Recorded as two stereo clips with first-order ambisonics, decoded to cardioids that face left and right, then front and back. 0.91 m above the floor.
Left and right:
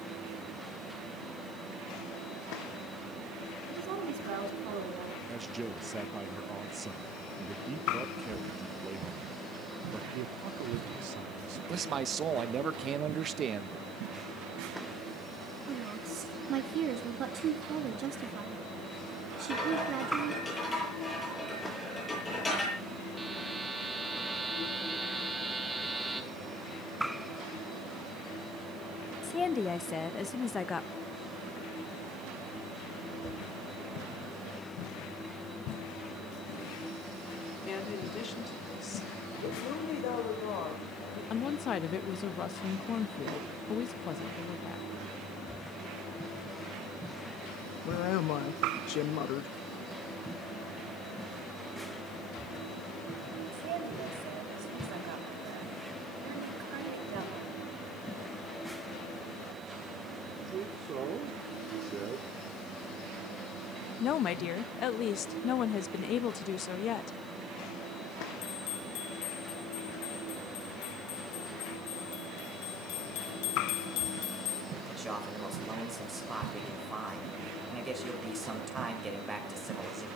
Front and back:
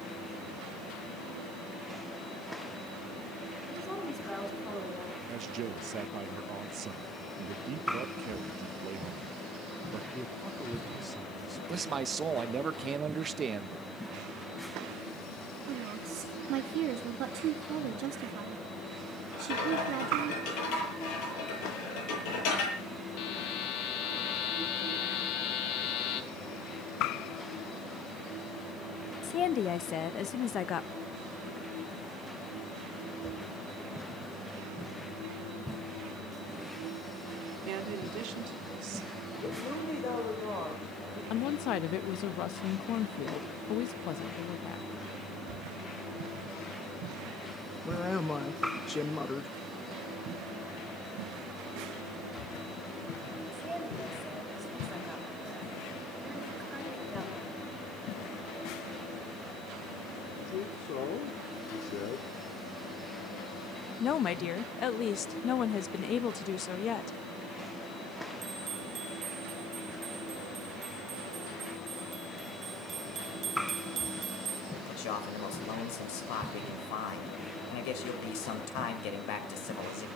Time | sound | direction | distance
3.7 | a woman speaking | 75° right | 7.5 m
5.3 | a man speaking | 165° right | 0.5 m
10.1 | a man speaking | 90° right | 1.8 m
11.7 | a man speaking | 130° right | 0.9 m
15.7 | a woman speaking | 140° right | 1.9 m
19.3 | a rattle | 15° left | 9.5 m
23.2 | a buzzer | 10° right | 2 m
29.2 | a woman speaking | 30° left | 0.5 m
37.6 | a woman speaking | 155° left | 2.5 m
39.4 | a woman speaking | 70° left | 3.5 m
41.3 | a woman speaking | 35° left | 0.5 m
47.9 | a woman speaking | 80° left | 0.6 m
53.5 | a woman speaking | 95° right | 6.5 m
60.4 | a man speaking | 35° right | 1.8 m
64.0 | a woman speaking | 50° left | 0.6 m
68.4 | a bell | 110° left | 6.5 m
74.7 | a man speaking | 10° right | 3.5 m